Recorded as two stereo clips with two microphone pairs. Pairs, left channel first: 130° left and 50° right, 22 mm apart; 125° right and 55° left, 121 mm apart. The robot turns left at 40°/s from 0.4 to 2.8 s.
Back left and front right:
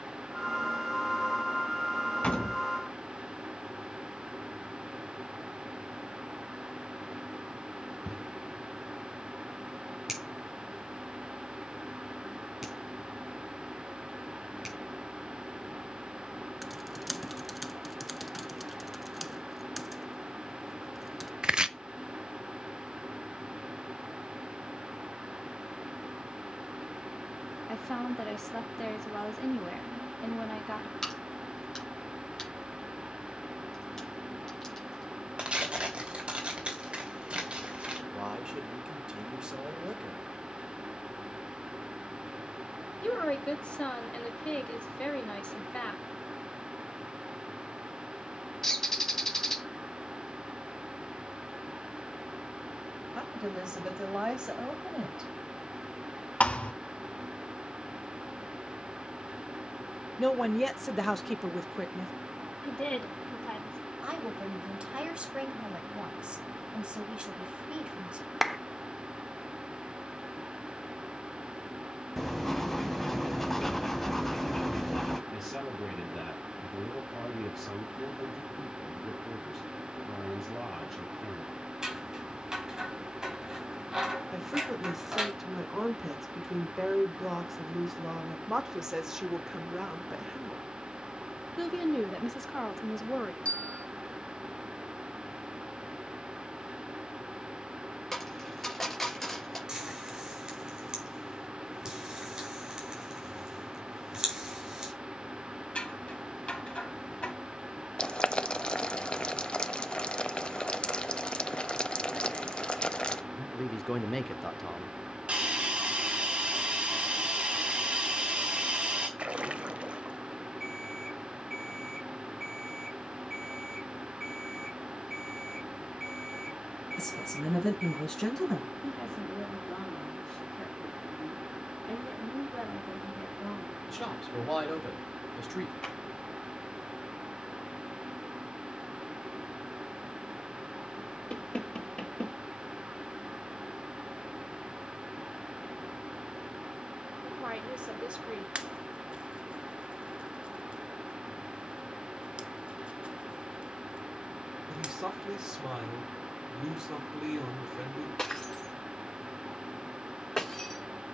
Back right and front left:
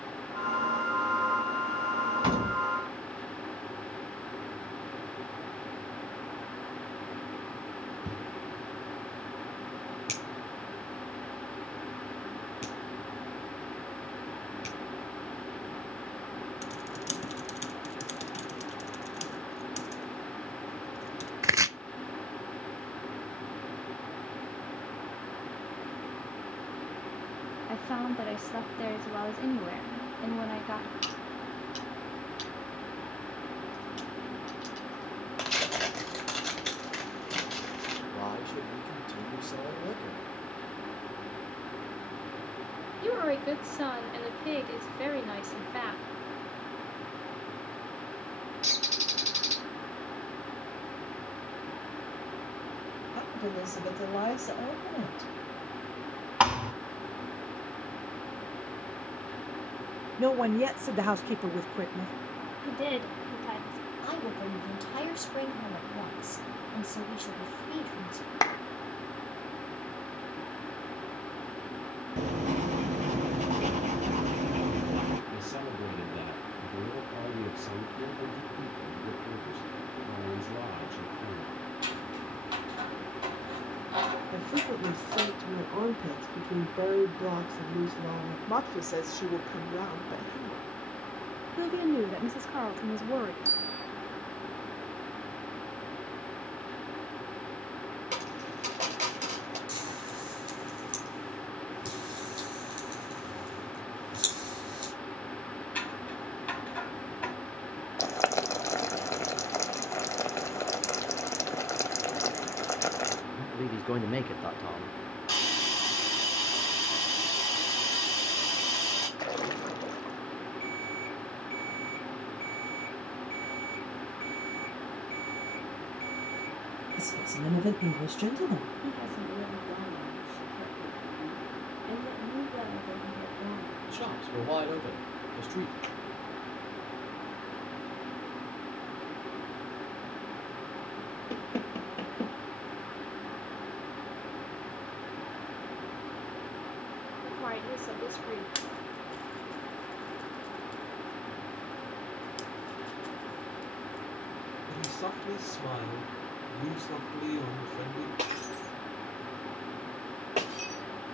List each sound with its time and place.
2.2 s a door slam: 100° left, 3 m; by 2.7 s 85° left, 3 m
8.1 s an explosion: 50° left, 1.8 m
10.1 s a finger snap: 30° left, 4 m
16.6 s typing on a keyboard: 140° right, 0.7 m
21.4 s chopping: 5° right, 0.7 m
27.7 s a woman speaking: 165° left, 1.0 m
31.0 s a crack: 55° left, 4 m
35.4 s tearing paper: 40° right, 3 m
38.1 s a man speaking: 85° right, 1.7 m
43.0 s a woman speaking: 135° left, 1.8 m
48.6 s a bird: 55° left, 2.5 m
53.1 s a woman speaking: 100° right, 2 m
56.4 s a thud: 130° left, 1.2 m
60.2 s a woman speaking: 65° left, 0.7 m
62.6 s a woman speaking: 140° left, 2 m
64.0 s a woman speaking: 85° right, 2.5 m
68.4 s a clap: 130° right, 1.0 m
72.2 s writing: 50° left, 1.2 m
75.3 s a man speaking: 20° left, 4 m
81.8 s scissors: 10° left, 3.5 m
84.3 s a woman speaking: 25° left, 1.5 m
88.5 s a woman speaking: 100° right, 0.9 m
91.6 s a woman speaking: 65° left, 1.0 m
93.5 s a bell: 120° left, 1.9 m
98.1 s a dropped coin: 50° left, 3 m
99.7 s frying: 5° left, 4 m
105.8 s scissors: 155° left, 1.3 m
108.0 s boiling: 165° left, 0.7 m
113.3 s a man speaking: 165° left, 0.7 m
115.3 s a hiss: 65° right, 3 m
119.2 s a splash: 70° right, 0.7 m
120.6 s an alarm clock: 30° left, 4 m
127.0 s a woman speaking: 50° left, 4.5 m
128.8 s a woman speaking: 75° left, 3.5 m
133.9 s a man speaking: 45° left, 2.5 m
135.8 s a clap: 70° left, 5.5 m
141.3 s knocking: 165° left, 2.5 m
147.2 s a woman speaking: 55° right, 1.5 m
148.6 s a pop: 85° right, 1.2 m
154.7 s a man speaking: 100° right, 1.9 m
158.2 s breaking glass: 65° left, 5 m